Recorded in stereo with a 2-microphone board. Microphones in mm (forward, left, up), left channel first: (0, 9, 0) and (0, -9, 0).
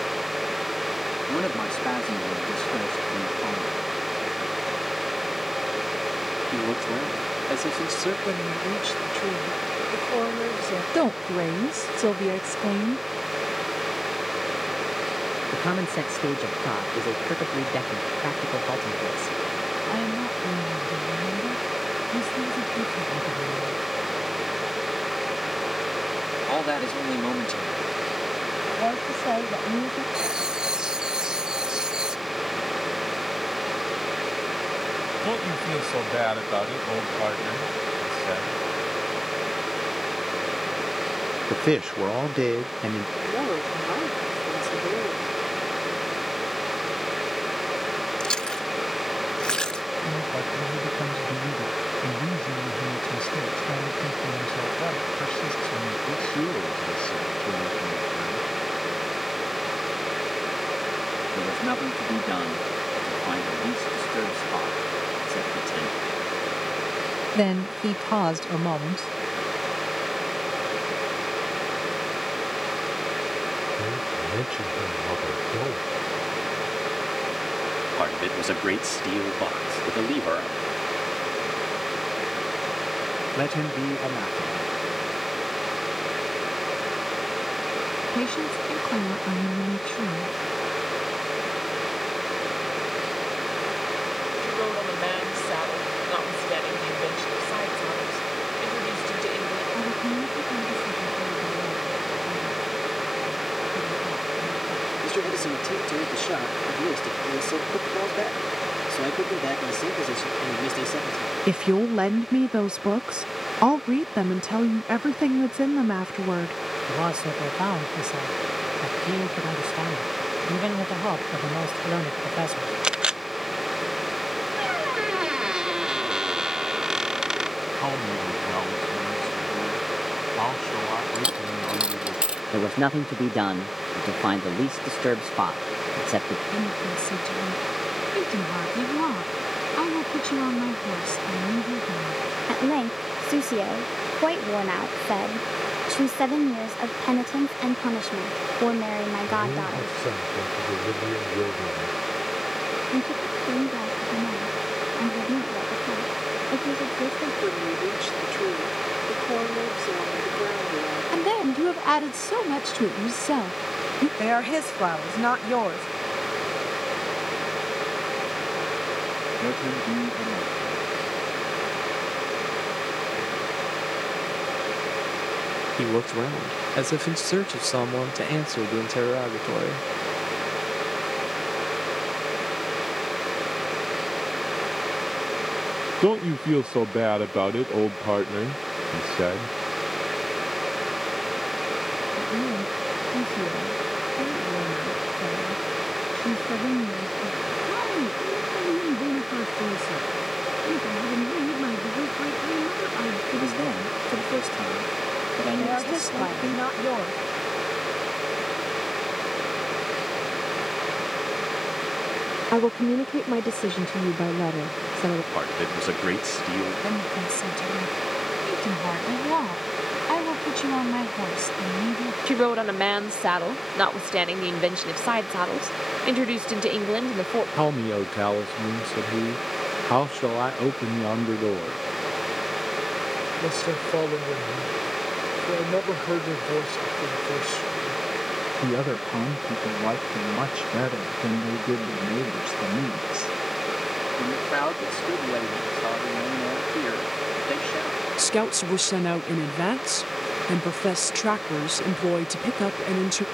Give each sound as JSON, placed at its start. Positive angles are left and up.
{"t": 1.3, "sound": "a man speaking", "side_deg": 80}
{"t": 6.5, "sound": "a man speaking", "side_deg": -20}
{"t": 8.2, "sound": "a woman speaking", "side_deg": 20}
{"t": 10.9, "sound": "a woman speaking", "side_deg": -10}
{"t": 15.5, "sound": "a man speaking", "side_deg": 40}
{"t": 19.9, "sound": "a woman speaking", "side_deg": 20}
{"t": 26.5, "sound": "a man speaking", "side_deg": 75}
{"t": 28.7, "sound": "a woman speaking", "side_deg": 20}
{"t": 30.1, "sound": "writing", "side_deg": -45}
{"t": 35.2, "sound": "a man speaking", "side_deg": -20}
{"t": 41.5, "sound": "a man speaking", "side_deg": -35}
{"t": 43.1, "sound": "a woman speaking", "side_deg": 10}
{"t": 48.2, "sound": "chewing", "side_deg": 65}
{"t": 50.0, "sound": "a man speaking", "side_deg": 85}
{"t": 56.1, "sound": "a man speaking", "side_deg": 75}
{"t": 61.4, "sound": "a man speaking", "side_deg": 20}
{"t": 67.3, "sound": "a woman speaking", "side_deg": -25}
{"t": 73.8, "sound": "a man speaking", "side_deg": -40}
{"t": 78.0, "sound": "a man speaking", "side_deg": 15}
{"t": 83.4, "sound": "a man speaking", "side_deg": 65}
{"t": 88.1, "sound": "a woman speaking", "side_deg": 80}
{"t": 94.4, "sound": "a woman speaking", "side_deg": 15}
{"t": 99.7, "sound": "a woman speaking", "side_deg": 30}
{"t": 105.0, "sound": "a man speaking", "side_deg": 55}
{"t": 111.5, "sound": "a woman speaking", "side_deg": -70}
{"t": 116.9, "sound": "a man speaking", "side_deg": -65}
{"t": 122.8, "sound": "a camera shutter", "side_deg": -45}
{"t": 124.6, "sound": "a squeak", "side_deg": -40}
{"t": 127.8, "sound": "a man speaking", "side_deg": 30}
{"t": 131.2, "sound": "a dropped coin", "side_deg": -75}
{"t": 132.5, "sound": "a man speaking", "side_deg": -60}
{"t": 136.5, "sound": "a woman speaking", "side_deg": 75}
{"t": 142.5, "sound": "a woman speaking", "side_deg": -30}
{"t": 149.3, "sound": "a man speaking", "side_deg": 25}
{"t": 152.9, "sound": "a woman speaking", "side_deg": -85}
{"t": 157.4, "sound": "a woman speaking", "side_deg": -30}
{"t": 161.1, "sound": "a woman speaking", "side_deg": 30}
{"t": 164.2, "sound": "a woman speaking", "side_deg": -20}
{"t": 169.4, "sound": "a man speaking", "side_deg": -80}
{"t": 175.8, "sound": "a man speaking", "side_deg": 10}
{"t": 186.0, "sound": "a man speaking", "side_deg": -75}
{"t": 192.2, "sound": "a woman speaking", "side_deg": 85}
{"t": 197.6, "sound": "a woman speaking", "side_deg": 10}
{"t": 203.3, "sound": "a man speaking", "side_deg": -40}
{"t": 205.6, "sound": "a woman speaking", "side_deg": 60}
{"t": 212.5, "sound": "a woman speaking", "side_deg": 70}
{"t": 215.3, "sound": "a man speaking", "side_deg": 20}
{"t": 216.8, "sound": "a woman speaking", "side_deg": 55}
{"t": 222.3, "sound": "a woman speaking", "side_deg": -85}
{"t": 227.6, "sound": "a man speaking", "side_deg": 20}
{"t": 233.4, "sound": "a man speaking", "side_deg": 35}
{"t": 238.6, "sound": "a woman speaking", "side_deg": -80}
{"t": 244.2, "sound": "a man speaking", "side_deg": 75}
{"t": 248.2, "sound": "a woman speaking", "side_deg": 5}